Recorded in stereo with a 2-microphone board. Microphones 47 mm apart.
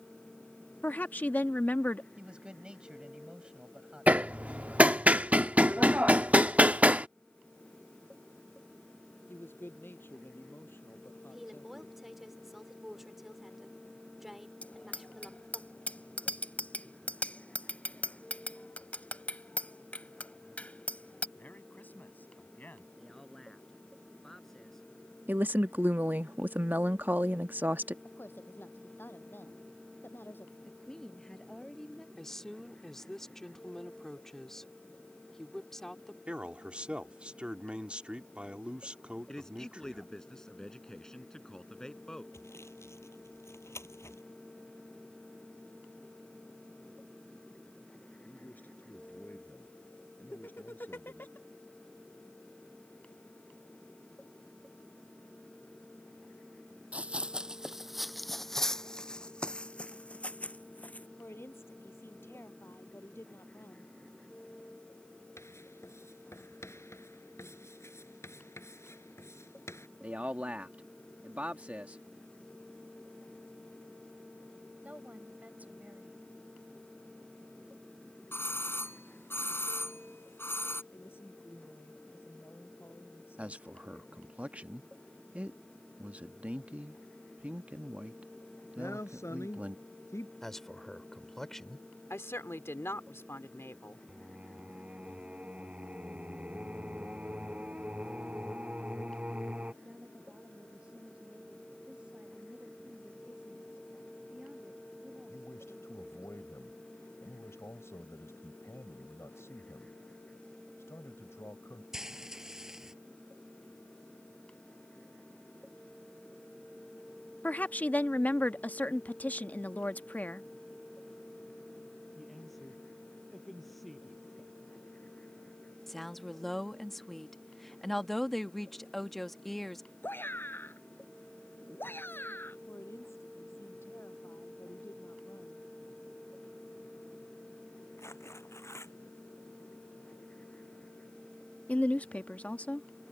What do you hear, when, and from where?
0.8 s a woman speaking: 40° left (ahead or behind)
2.2 s a man speaking: 20° right (ahead or behind)
4.1 s hammering: 30° right (ahead or behind)
9.3 s a man speaking: 50° left (ahead or behind)
11.3 s a woman speaking: 5° right (ahead or behind)
14.6 s a bicycle bell: 30° left (ahead or behind)
21.4 s a man speaking: 40° left (ahead or behind)
23.0 s a man speaking: 5° left (ahead or behind)
25.3 s a woman speaking: 40° right (ahead or behind)
28.0 s a woman speaking: 45° left (ahead or behind)
30.6 s a woman speaking: 10° left (ahead or behind)
32.2 s a woman speaking: 10° left (ahead or behind)
36.3 s a man speaking: 25° right (ahead or behind)
39.3 s a man speaking: 10° left (ahead or behind)
42.3 s sawing: 70° left (ahead or behind)
48.2 s a man speaking: 35° left (ahead or behind)
50.3 s laughter: 55° left (ahead or behind)
56.9 s running footsteps: 30° right (ahead or behind); by 61.1 s 35° left (ahead or behind)
61.2 s a woman speaking: 55° left (ahead or behind)
65.4 s writing: 70° left (ahead or behind)
70.0 s a man speaking: 30° right (ahead or behind)
74.8 s a woman speaking: 35° right (ahead or behind)
78.3 s a doorbell: 55° left (ahead or behind)
80.9 s a woman speaking: 50° left (ahead or behind)
83.4 s a man speaking: 30° right (ahead or behind)
88.8 s a man speaking: 80° left
90.4 s a man speaking: 5° left (ahead or behind)
92.1 s a woman speaking: 65° left (ahead or behind)
94.1 s singing: 30° right (ahead or behind)
99.8 s a woman speaking: 20° right (ahead or behind)
105.3 s a man speaking: 70° left (ahead or behind)
111.9 s frying: 10° right (ahead or behind)
117.4 s a woman speaking: 35° left (ahead or behind)
122.2 s a man speaking: centre (ahead or behind)
125.9 s a woman speaking: 5° left (ahead or behind)
130.0 s a shout: 45° left (ahead or behind)
132.7 s a woman speaking: 65° left (ahead or behind)
138.0 s tearing paper: 70° left (ahead or behind)
141.7 s a woman speaking: 30° left (ahead or behind)